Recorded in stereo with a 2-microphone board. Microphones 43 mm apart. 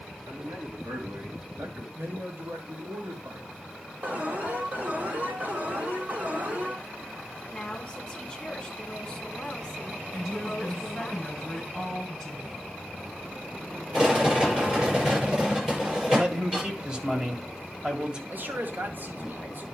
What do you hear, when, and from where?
0.3 s a man speaking: 55° right (ahead or behind), 3 m
1.9 s a man speaking: 65° right (ahead or behind), 3 m
4.0 s an alarm: 40° right (ahead or behind), 2 m
7.5 s a woman speaking: 15° left (ahead or behind), 1.6 m
10.1 s a woman speaking: centre (ahead or behind), 3.5 m
13.9 s a rattle: 15° right (ahead or behind), 8 m
16.1 s a man speaking: 20° right (ahead or behind), 1.6 m
18.3 s a man speaking: 50° right (ahead or behind), 2.0 m